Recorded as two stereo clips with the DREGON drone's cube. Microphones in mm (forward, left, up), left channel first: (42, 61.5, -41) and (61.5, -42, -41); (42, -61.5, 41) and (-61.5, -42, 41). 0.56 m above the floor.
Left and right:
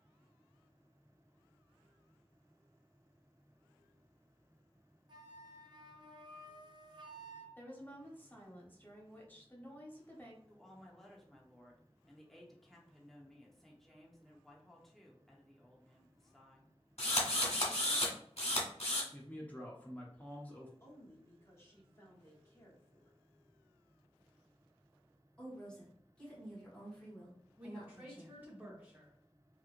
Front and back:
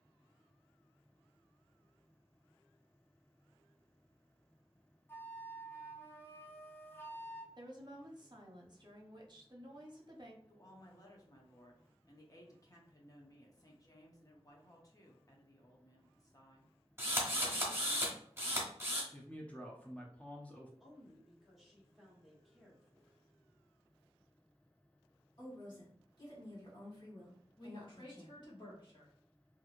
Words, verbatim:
There was a moment's silence, during which the noise of the bank... To all my letters, my lord, and the aide-de-camp had known me at Saint James and at Whitehall, too, added the old man with a sigh. Give me a draught from my palms over... Only because she found they cared for it. Oh, Rosa, give it me of your own free will. We have traced her to Berkshire.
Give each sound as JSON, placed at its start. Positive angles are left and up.
{"t": 5.1, "sound": "a flute", "azimuth_deg": -75, "distance_m": 0.6}
{"t": 7.6, "sound": "a woman speaking", "azimuth_deg": 160, "distance_m": 0.8}
{"t": 10.5, "sound": "a woman speaking", "azimuth_deg": 15, "distance_m": 0.7}
{"t": 17.0, "sound": "a drill", "azimuth_deg": 105, "distance_m": 1.1}
{"t": 19.1, "sound": "a man speaking", "azimuth_deg": 50, "distance_m": 0.8}
{"t": 20.8, "sound": "a woman speaking", "azimuth_deg": 85, "distance_m": 1.2}
{"t": 25.4, "sound": "a woman speaking", "azimuth_deg": 20, "distance_m": 1.9}
{"t": 27.6, "sound": "a woman speaking", "azimuth_deg": -15, "distance_m": 1.1}